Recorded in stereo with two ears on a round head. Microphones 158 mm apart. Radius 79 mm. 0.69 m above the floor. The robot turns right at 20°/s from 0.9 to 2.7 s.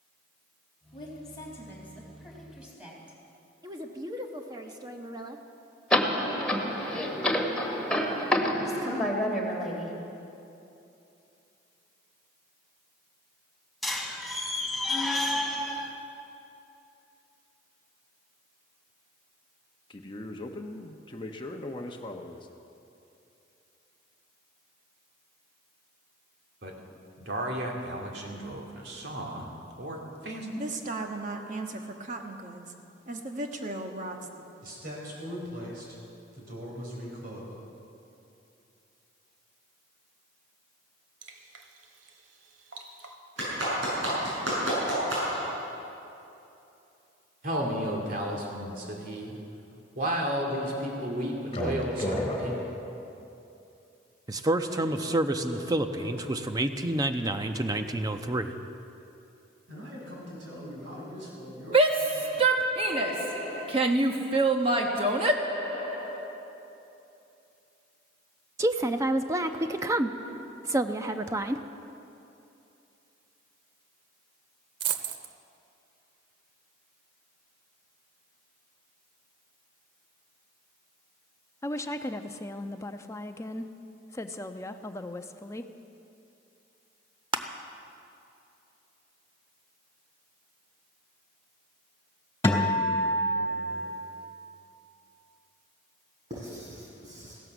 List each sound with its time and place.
0.9 s a woman speaking: 150° left, 4 m; by 3.2 s 170° right, 4 m
3.6 s a woman speaking: 20° right (ahead or behind), 1.1 m
5.9 s a door slam: 5° left (ahead or behind), 1.7 m
8.7 s a woman speaking: centre (ahead or behind), 2.5 m
13.8 s a squeak: centre (ahead or behind), 1.5 m
19.9 s a man speaking: 30° left (ahead or behind), 0.8 m
26.6 s a man speaking: 65° right (ahead or behind), 2 m
30.6 s a woman speaking: 45° right (ahead or behind), 1.3 m
34.6 s a man speaking: 55° right (ahead or behind), 4 m
41.2 s dripping: 75° right (ahead or behind), 1.4 m
43.4 s a clap: 80° right, 7 m
47.4 s a man speaking: 50° right (ahead or behind), 2 m
51.5 s a man speaking: 25° left (ahead or behind), 3 m
54.3 s a man speaking: 20° right (ahead or behind), 0.6 m
59.7 s a man speaking: 75° right (ahead or behind), 6 m
61.7 s a shout: 30° right (ahead or behind), 1.0 m
68.6 s a woman speaking: 15° right (ahead or behind), 0.5 m
74.8 s a dropped coin: 65° right (ahead or behind), 0.7 m
81.6 s a woman speaking: 15° left (ahead or behind), 0.6 m
87.3 s crushing: 25° right (ahead or behind), 0.7 m
92.4 s a guitar: 15° left (ahead or behind), 3.5 m
96.3 s writing: 40° right (ahead or behind), 7 m